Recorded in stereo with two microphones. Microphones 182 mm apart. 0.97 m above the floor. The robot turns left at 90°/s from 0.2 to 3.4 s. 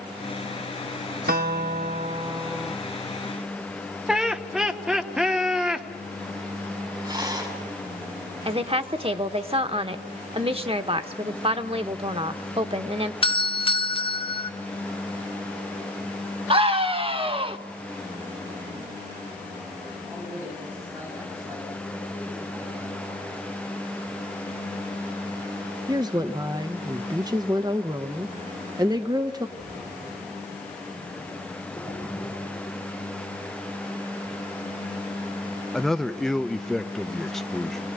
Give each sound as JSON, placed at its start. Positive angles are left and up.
{"t": 1.3, "sound": "a guitar", "azimuth_deg": -65, "distance_m": 0.8}
{"t": 4.1, "sound": "laughter", "side_deg": -5, "distance_m": 1.6}
{"t": 7.0, "sound": "a rattle", "side_deg": -25, "distance_m": 6.0}
{"t": 8.4, "sound": "a woman speaking", "side_deg": -30, "distance_m": 1.0}
{"t": 13.2, "sound": "a doorbell", "side_deg": 30, "distance_m": 0.7}
{"t": 16.5, "sound": "a scream", "side_deg": -30, "distance_m": 1.0}
{"t": 20.1, "sound": "a man speaking", "side_deg": -15, "distance_m": 8.0}
{"t": 25.9, "sound": "a woman speaking", "side_deg": -20, "distance_m": 0.8}
{"t": 29.6, "sound": "a splash", "side_deg": 5, "distance_m": 8.5}
{"t": 35.7, "sound": "a man speaking", "side_deg": 0, "distance_m": 0.6}